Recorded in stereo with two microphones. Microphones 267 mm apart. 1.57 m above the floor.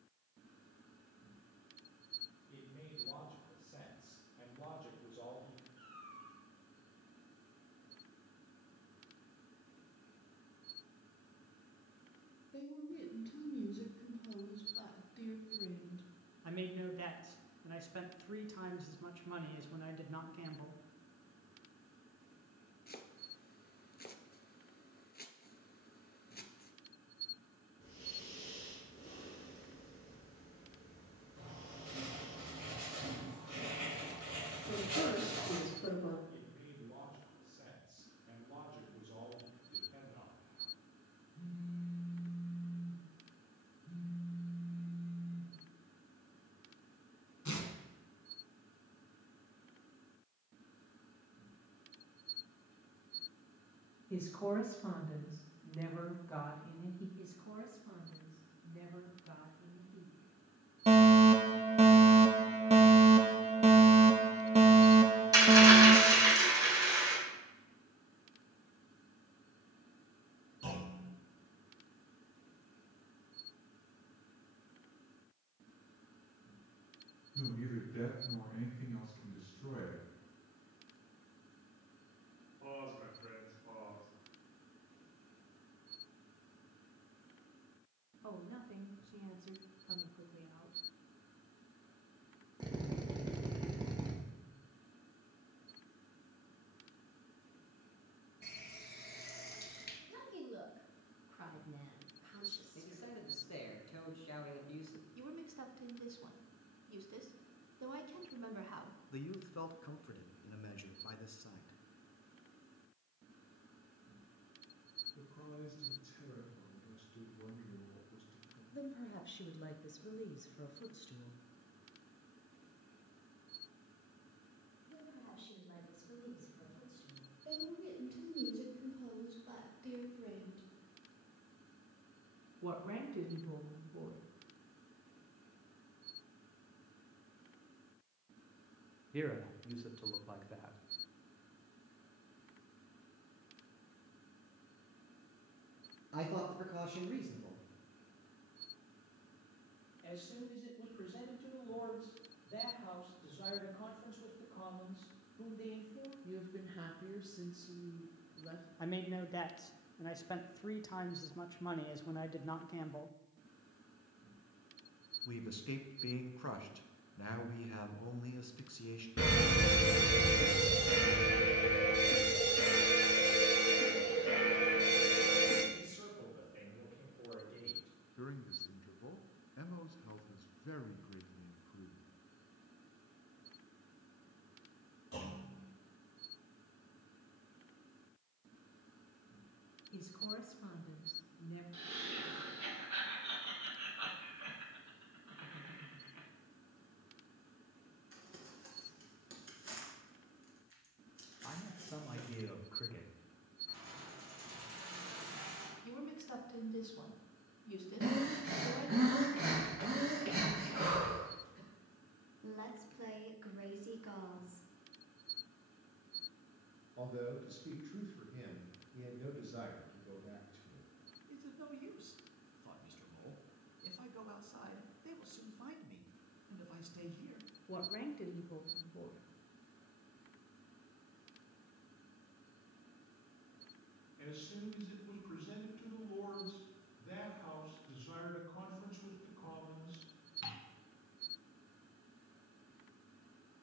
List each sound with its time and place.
2.5 s a man speaking: 30° left (ahead or behind), 1.9 m
5.8 s a cat meowing: 65° right (ahead or behind), 3.5 m
12.5 s a woman speaking: 35° left (ahead or behind), 1.4 m
16.4 s a man speaking: 65° right (ahead or behind), 1.0 m
22.9 s chopping: 35° left (ahead or behind), 0.5 m
27.8 s breathing: 55° left (ahead or behind), 4.5 m
31.4 s writing: 75° right (ahead or behind), 4.5 m
34.7 s a woman speaking: 70° left (ahead or behind), 3.5 m
36.3 s a man speaking: 70° right (ahead or behind), 5 m
41.4 s a phone buzzing: 25° left (ahead or behind), 3 m
47.5 s tearing paper: 85° left, 1.1 m
54.1 s a woman speaking: 10° left (ahead or behind), 1.8 m
57.2 s a woman speaking: 90° right, 1.9 m
60.9 s a fire alarm: 25° right (ahead or behind), 0.8 m
65.3 s a dropped coin: 15° right (ahead or behind), 3 m
70.6 s a clunk: 55° right (ahead or behind), 3 m
77.3 s a man speaking: 75° left (ahead or behind), 4.5 m
82.6 s a man speaking: 40° right (ahead or behind), 3.5 m
88.2 s a woman speaking: 70° right (ahead or behind), 0.6 m
92.6 s a drill: 15° right (ahead or behind), 0.9 m
98.4 s a running tap: 35° left (ahead or behind), 0.9 m
100.1 s a woman speaking: 60° right (ahead or behind), 1.0 m
102.8 s a man speaking: 70° left (ahead or behind), 1.4 m
105.2 s a woman speaking: 70° right (ahead or behind), 0.9 m
109.1 s a man speaking: 70° left (ahead or behind), 0.6 m
115.2 s a man speaking: 50° left (ahead or behind), 1.4 m
118.7 s a woman speaking: 40° left (ahead or behind), 0.8 m
124.9 s a woman speaking: 85° left, 3.5 m
127.5 s a woman speaking: 30° right (ahead or behind), 2.5 m
132.6 s a woman speaking: 80° right, 1.6 m
139.1 s a man speaking: 5° right (ahead or behind), 0.8 m
146.1 s a man speaking: 35° right (ahead or behind), 0.9 m
150.0 s a man speaking: 40° left (ahead or behind), 4 m
156.2 s a woman speaking: 15° right (ahead or behind), 0.9 m
158.8 s a man speaking: 15° left (ahead or behind), 0.6 m
165.2 s a man speaking: 65° left (ahead or behind), 0.8 m
169.2 s a fire alarm: 55° left (ahead or behind), 1.4 m
175.7 s a man speaking: 80° right, 4.5 m
178.2 s a man speaking: 60° left (ahead or behind), 0.6 m
185.1 s a clunk: 70° left (ahead or behind), 4 m
189.9 s a woman speaking: 65° left (ahead or behind), 1.1 m
191.7 s laughter: 80° right, 1.3 m
198.1 s crumpling: 45° right (ahead or behind), 1.6 m
201.4 s a man speaking: 10° left (ahead or behind), 1.4 m
203.7 s keys jangling: 70° right (ahead or behind), 4 m
205.8 s a woman speaking: 80° left, 1.6 m
208.0 s breathing: 60° right (ahead or behind), 3.5 m
212.4 s a woman speaking: 60° right (ahead or behind), 1.1 m
217.0 s a man speaking: 40° right (ahead or behind), 1.5 m
221.3 s a man speaking: 75° right (ahead or behind), 0.9 m
227.7 s a woman speaking: 35° left (ahead or behind), 0.8 m
234.2 s a man speaking: 80° left, 3.5 m
240.4 s ticking: 40° right (ahead or behind), 2.5 m